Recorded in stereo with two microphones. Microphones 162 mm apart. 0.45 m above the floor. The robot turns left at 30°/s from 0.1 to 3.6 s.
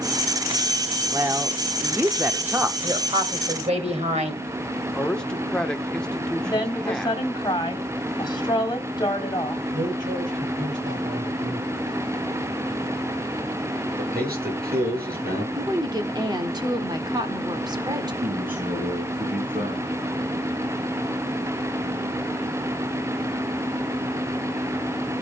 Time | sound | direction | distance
1.1 | a woman speaking | 20° right (ahead or behind) | 0.7 m
2.8 | a woman speaking | 25° right (ahead or behind) | 2 m
4.9 | a man speaking | 5° left (ahead or behind) | 1.1 m
6.4 | a woman speaking | 25° left (ahead or behind) | 1.8 m
9.7 | a man speaking | 55° right (ahead or behind) | 10 m
14.0 | a man speaking | 70° right (ahead or behind) | 8.5 m
15.6 | a woman speaking | 25° right (ahead or behind) | 1.4 m
18.2 | a man speaking | 60° right (ahead or behind) | 4.5 m